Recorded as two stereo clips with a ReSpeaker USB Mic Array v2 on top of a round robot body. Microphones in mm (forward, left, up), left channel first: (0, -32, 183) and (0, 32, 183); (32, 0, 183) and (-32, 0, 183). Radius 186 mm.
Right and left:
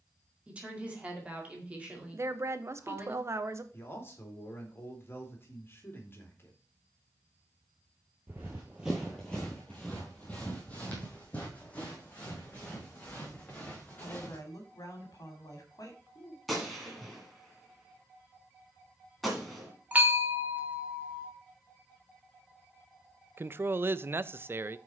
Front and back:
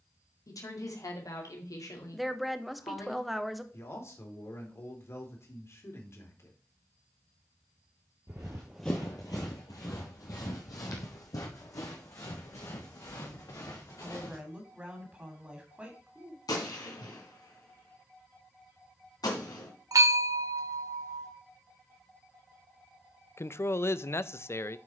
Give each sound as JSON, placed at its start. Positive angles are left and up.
{"t": 0.5, "sound": "a woman speaking", "azimuth_deg": 20, "distance_m": 2.0}
{"t": 2.1, "sound": "a woman speaking", "azimuth_deg": 90, "distance_m": 1.2}
{"t": 3.7, "sound": "a man speaking", "azimuth_deg": -40, "distance_m": 3.0}
{"t": 8.3, "sound": "running footsteps", "azimuth_deg": 150, "distance_m": 0.9}
{"t": 14.0, "sound": "a woman speaking", "azimuth_deg": -110, "distance_m": 2.5}
{"t": 16.5, "sound": "a gunshot", "azimuth_deg": 0, "distance_m": 1.9}
{"t": 19.9, "sound": "a bell", "azimuth_deg": 155, "distance_m": 1.6}
{"t": 23.4, "sound": "a man speaking", "azimuth_deg": 40, "distance_m": 0.6}